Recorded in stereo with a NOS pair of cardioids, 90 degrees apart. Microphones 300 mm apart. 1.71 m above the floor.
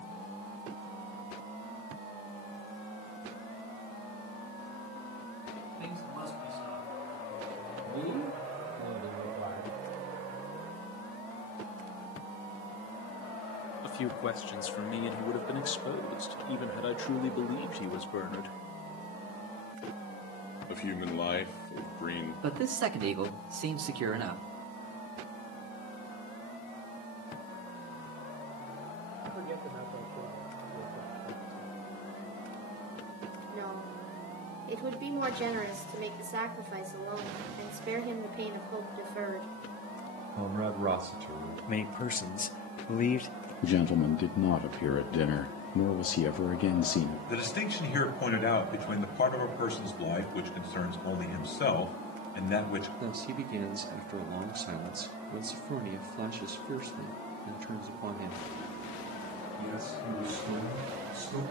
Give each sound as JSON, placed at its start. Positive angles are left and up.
{"t": 5.8, "sound": "a man speaking", "azimuth_deg": -65, "distance_m": 6.0}
{"t": 7.8, "sound": "a man speaking", "azimuth_deg": -65, "distance_m": 8.0}
{"t": 13.8, "sound": "a man speaking", "azimuth_deg": 50, "distance_m": 0.7}
{"t": 20.7, "sound": "a man speaking", "azimuth_deg": 35, "distance_m": 0.9}
{"t": 22.4, "sound": "a man speaking", "azimuth_deg": -60, "distance_m": 1.0}
{"t": 29.2, "sound": "a man speaking", "azimuth_deg": -45, "distance_m": 2.0}
{"t": 33.5, "sound": "a woman speaking", "azimuth_deg": -35, "distance_m": 1.5}
{"t": 40.4, "sound": "a man speaking", "azimuth_deg": -40, "distance_m": 2.0}
{"t": 41.7, "sound": "a man speaking", "azimuth_deg": 30, "distance_m": 0.6}
{"t": 43.6, "sound": "a man speaking", "azimuth_deg": 55, "distance_m": 0.6}
{"t": 47.3, "sound": "a man speaking", "azimuth_deg": 40, "distance_m": 1.4}
{"t": 53.0, "sound": "a man speaking", "azimuth_deg": -35, "distance_m": 0.9}
{"t": 59.6, "sound": "a man speaking", "azimuth_deg": -65, "distance_m": 6.0}